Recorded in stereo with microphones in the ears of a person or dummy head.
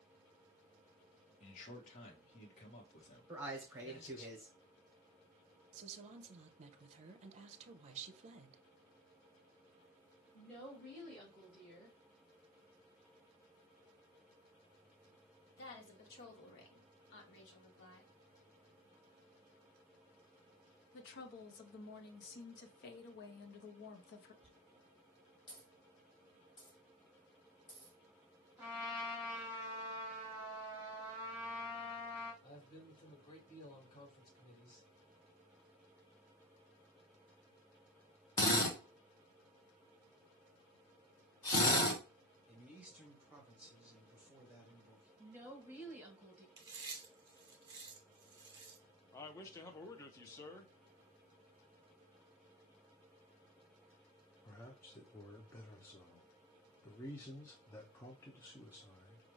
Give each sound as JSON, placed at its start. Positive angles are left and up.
{"t": 1.4, "sound": "a man speaking", "side_deg": 40, "distance_m": 1.3}
{"t": 3.3, "sound": "a man speaking", "side_deg": -20, "distance_m": 0.9}
{"t": 5.7, "sound": "a woman speaking", "side_deg": -40, "distance_m": 0.7}
{"t": 10.3, "sound": "a woman speaking", "side_deg": 5, "distance_m": 2.0}
{"t": 15.6, "sound": "a woman speaking", "side_deg": 65, "distance_m": 1.2}
{"t": 20.9, "sound": "a woman speaking", "side_deg": 55, "distance_m": 0.8}
{"t": 24.4, "sound": "a dropped coin", "side_deg": 25, "distance_m": 2.5}
{"t": 28.6, "sound": "a trumpet", "side_deg": -10, "distance_m": 2.5}
{"t": 32.4, "sound": "a man speaking", "side_deg": 25, "distance_m": 2.0}
{"t": 38.4, "sound": "a drill", "side_deg": 20, "distance_m": 1.0}
{"t": 42.5, "sound": "a man speaking", "side_deg": -10, "distance_m": 1.3}
{"t": 45.2, "sound": "a woman speaking", "side_deg": -10, "distance_m": 1.7}
{"t": 46.6, "sound": "chewing", "side_deg": -20, "distance_m": 0.7}
{"t": 49.1, "sound": "a man speaking", "side_deg": 20, "distance_m": 0.7}
{"t": 54.5, "sound": "a man speaking", "side_deg": 15, "distance_m": 0.6}